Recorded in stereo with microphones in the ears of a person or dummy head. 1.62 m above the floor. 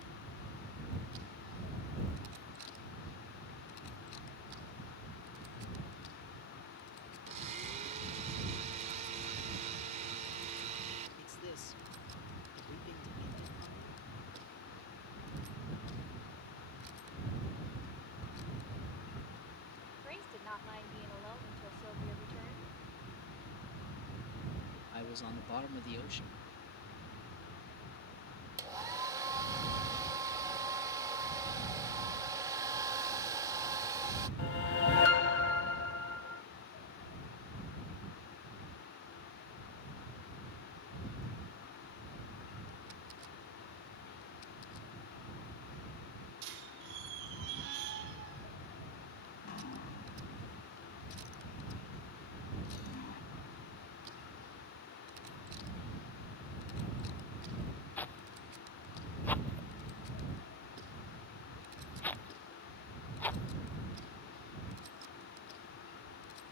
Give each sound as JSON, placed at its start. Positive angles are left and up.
{"t": 7.3, "sound": "a blender", "side_deg": -35}
{"t": 11.2, "sound": "a man speaking", "side_deg": 85}
{"t": 20.0, "sound": "a woman speaking", "side_deg": 5}
{"t": 24.9, "sound": "a man speaking", "side_deg": 55}
{"t": 28.6, "sound": "a hair dryer", "side_deg": -15}
{"t": 34.4, "sound": "a whoosh", "side_deg": 65}
{"t": 46.4, "sound": "a squeak", "side_deg": -55}
{"t": 49.4, "sound": "dripping", "side_deg": 45}
{"t": 58.0, "sound": "a zipper", "side_deg": 15}